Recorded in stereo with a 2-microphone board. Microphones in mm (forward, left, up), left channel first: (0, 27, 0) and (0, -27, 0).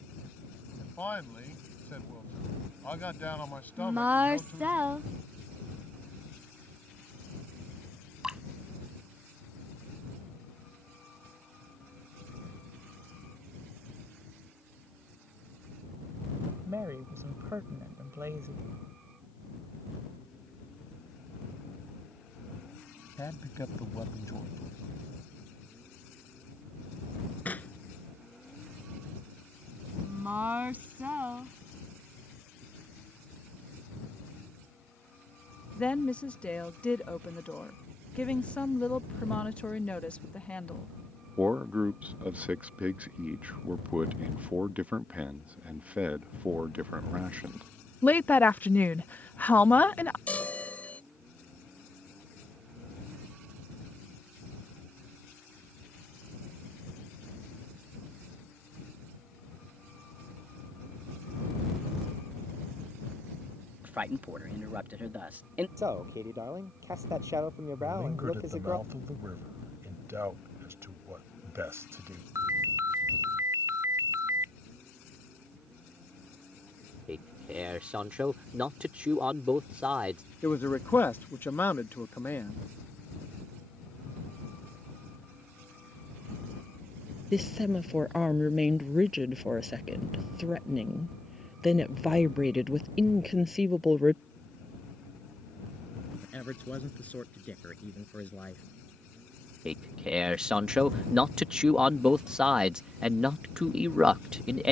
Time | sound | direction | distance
0.8 | a man speaking | 35° left (ahead or behind) | ?
3.8 | a woman speaking | 30° right (ahead or behind) | ?
8.2 | dripping | 15° right (ahead or behind) | ?
16.6 | a woman speaking | 60° right (ahead or behind) | ?
23.2 | a man speaking | 75° left (ahead or behind) | ?
27.4 | knocking | 30° left (ahead or behind) | ?
30.0 | a woman speaking | 35° right (ahead or behind) | ?
35.8 | a woman speaking | 25° left (ahead or behind) | ?
41.4 | a man speaking | 25° right (ahead or behind) | ?
48.0 | a woman speaking | 35° left (ahead or behind) | ?
50.3 | a chime | 30° left (ahead or behind) | ?
63.8 | a man speaking | 30° right (ahead or behind) | ?
65.8 | a man speaking | 90° right | ?
67.8 | a man speaking | 55° right (ahead or behind) | ?
72.3 | a ringtone | 65° right (ahead or behind) | ?
77.1 | a man speaking | 25° right (ahead or behind) | ?
80.4 | a man speaking | 45° left (ahead or behind) | ?
87.3 | a woman speaking | 5° right (ahead or behind) | ?
96.2 | a man speaking | 30° left (ahead or behind) | ?
99.7 | a man speaking | 15° right (ahead or behind) | ?